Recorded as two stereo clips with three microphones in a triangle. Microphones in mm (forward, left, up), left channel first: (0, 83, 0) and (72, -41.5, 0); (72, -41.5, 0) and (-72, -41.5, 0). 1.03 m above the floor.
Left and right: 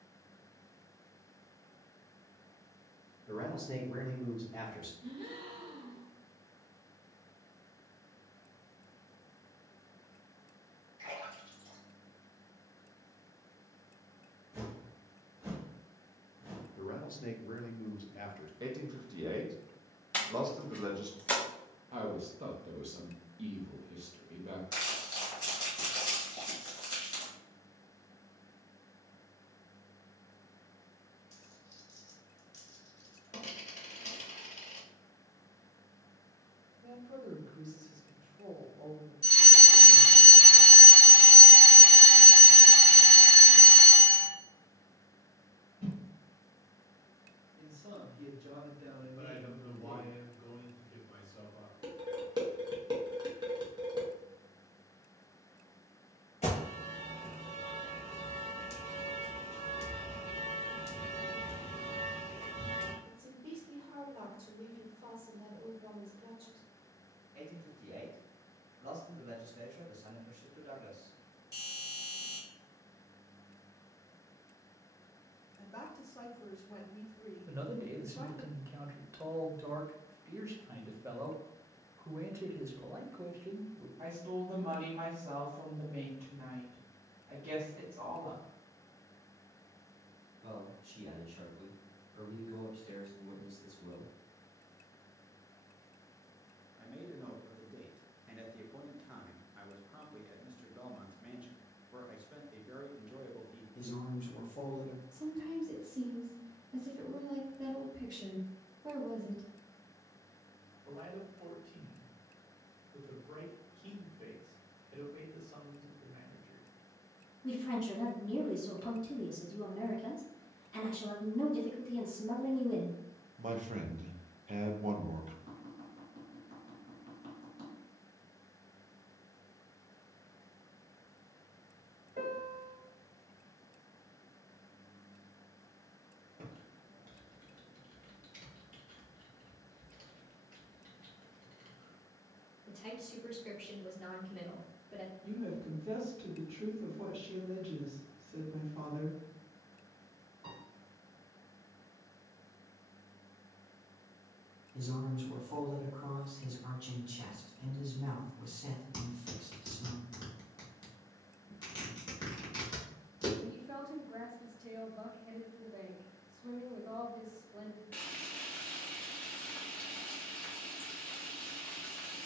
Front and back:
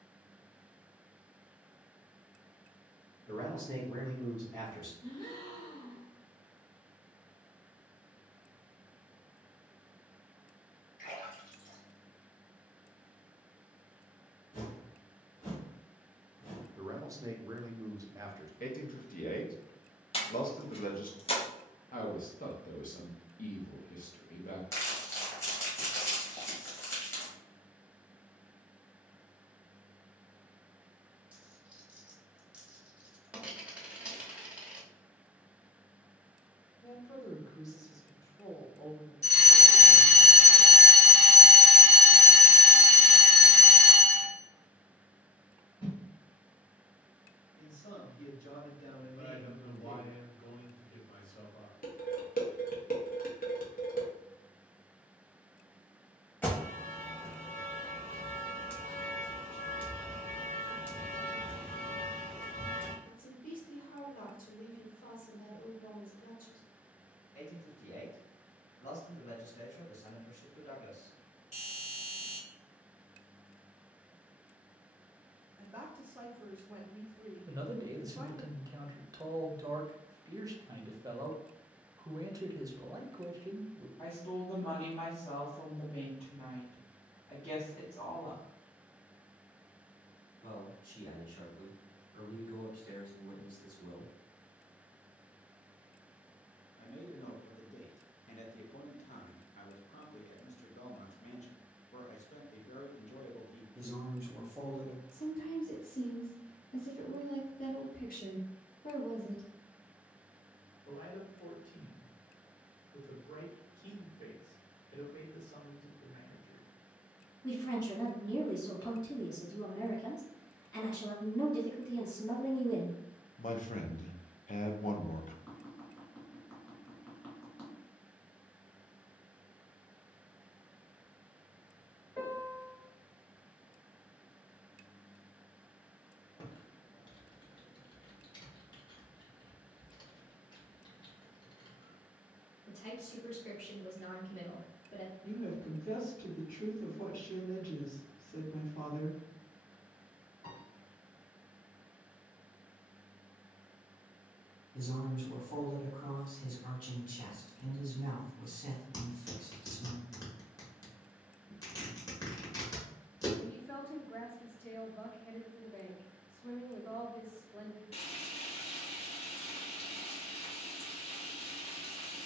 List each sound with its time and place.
3.3 s a man speaking: 60° left, 1.5 m
5.0 s a gasp: 45° right, 0.8 m
11.0 s a splash: 5° right, 1.5 m
14.5 s a whoosh: 5° left, 1.6 m
16.8 s a man speaking: 115° left, 0.5 m
18.6 s a man speaking: straight ahead, 0.7 m
20.1 s breathing: 40° left, 0.6 m
21.9 s a man speaking: 20° right, 1.0 m
24.7 s crumpling: 65° left, 1.3 m
31.3 s a dropped coin: 100° left, 0.7 m
36.8 s a woman speaking: 65° right, 0.8 m
39.2 s a fire alarm: 25° right, 1.9 m
45.8 s a whoosh: 55° right, 1.4 m
47.6 s a man speaking: 20° right, 1.3 m
49.1 s a man speaking: 50° left, 1.5 m
51.8 s dishes clattering: straight ahead, 0.8 m
56.4 s an alarm: 75° left, 0.9 m
63.0 s a woman speaking: 10° right, 1.7 m
67.3 s a man speaking: 30° right, 1.6 m
71.5 s a doorbell: 5° right, 1.8 m
75.6 s a woman speaking: 125° left, 0.6 m
77.5 s a man speaking: 125° right, 0.6 m
84.0 s a woman speaking: 30° right, 1.3 m
90.4 s a man speaking: 15° right, 1.9 m
96.8 s a man speaking: 20° left, 0.7 m
103.8 s a man speaking: 100° left, 0.8 m
105.1 s a woman speaking: straight ahead, 1.4 m
110.8 s a man speaking: 10° right, 1.7 m
117.4 s a woman speaking: 60° left, 1.8 m
123.4 s a man speaking: 30° right, 0.5 m
125.5 s tapping: 75° right, 1.5 m
132.2 s a piano: 60° right, 1.4 m
136.4 s typing on a keyboard: 55° right, 0.9 m
142.7 s a woman speaking: 35° left, 1.3 m
145.2 s a woman speaking: 15° right, 1.9 m
150.4 s a piano: 15° right, 2.0 m
154.7 s a man speaking: straight ahead, 2.0 m
158.9 s tearing paper: 60° left, 1.1 m
163.4 s a woman speaking: 60° right, 0.7 m
167.9 s frying: 40° left, 0.9 m